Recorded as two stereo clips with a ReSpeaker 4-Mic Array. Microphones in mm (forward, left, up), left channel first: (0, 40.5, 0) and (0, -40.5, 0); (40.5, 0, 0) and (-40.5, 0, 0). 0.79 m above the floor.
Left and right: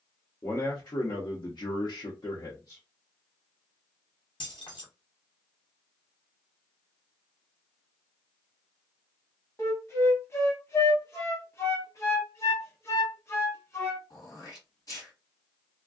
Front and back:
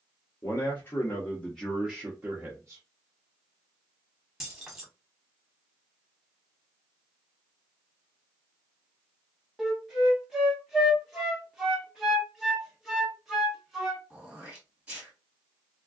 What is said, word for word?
One after another, the jurors shook their heads.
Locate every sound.
0.4 s a man speaking: 45° left, 1.0 m; by 2.8 s 135° left, 1.0 m
4.4 s keys jangling: 100° left, 1.2 m
9.6 s a flute: 100° left, 1.0 m
14.1 s throat clearing: 110° left, 1.6 m